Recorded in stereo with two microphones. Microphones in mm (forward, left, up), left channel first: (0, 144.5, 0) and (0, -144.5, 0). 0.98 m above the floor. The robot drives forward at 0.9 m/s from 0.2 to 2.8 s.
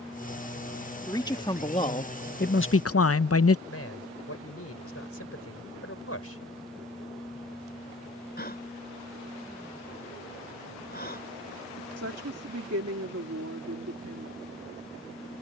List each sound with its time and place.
1.1 s a man speaking: 15° left (ahead or behind); by 3.6 s 55° left (ahead or behind)
3.7 s a man speaking: 55° left (ahead or behind)
8.4 s a gasp: 35° left (ahead or behind)
12.0 s a woman speaking: 60° right (ahead or behind)